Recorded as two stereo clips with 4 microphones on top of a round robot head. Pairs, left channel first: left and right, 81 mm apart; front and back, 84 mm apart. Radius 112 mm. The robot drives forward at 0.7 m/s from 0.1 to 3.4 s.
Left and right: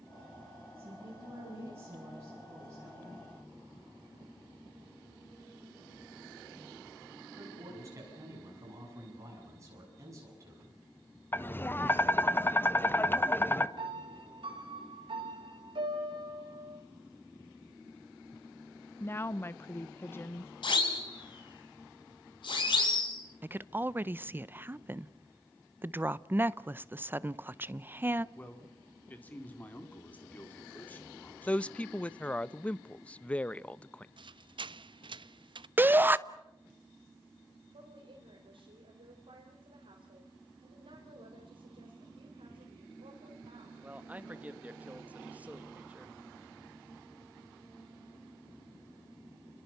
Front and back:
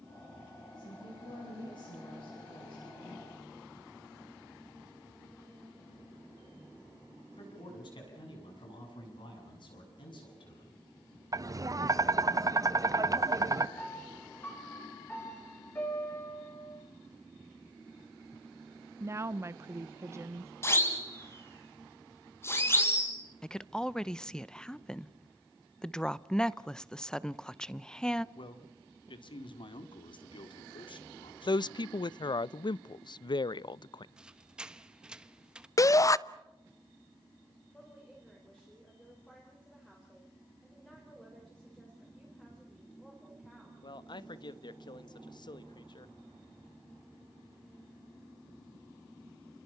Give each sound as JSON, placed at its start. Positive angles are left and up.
{"t": 0.8, "sound": "a woman speaking", "azimuth_deg": -25, "distance_m": 9.5}
{"t": 7.4, "sound": "a man speaking", "azimuth_deg": -35, "distance_m": 7.5}
{"t": 11.3, "sound": "tapping", "azimuth_deg": 145, "distance_m": 1.4}
{"t": 13.8, "sound": "a piano", "azimuth_deg": -70, "distance_m": 6.5}
{"t": 19.0, "sound": "a woman speaking", "azimuth_deg": 140, "distance_m": 0.7}
{"t": 20.6, "sound": "a siren", "azimuth_deg": 60, "distance_m": 6.5}
{"t": 23.4, "sound": "a woman speaking", "azimuth_deg": -70, "distance_m": 0.7}
{"t": 28.4, "sound": "a man speaking", "azimuth_deg": 15, "distance_m": 2.0}
{"t": 31.5, "sound": "a man speaking", "azimuth_deg": 15, "distance_m": 0.5}
{"t": 34.2, "sound": "a squeak", "azimuth_deg": -100, "distance_m": 0.8}
{"t": 35.8, "sound": "a shout", "azimuth_deg": -35, "distance_m": 0.8}
{"t": 37.7, "sound": "a woman speaking", "azimuth_deg": -85, "distance_m": 4.5}
{"t": 43.8, "sound": "a man speaking", "azimuth_deg": -20, "distance_m": 1.4}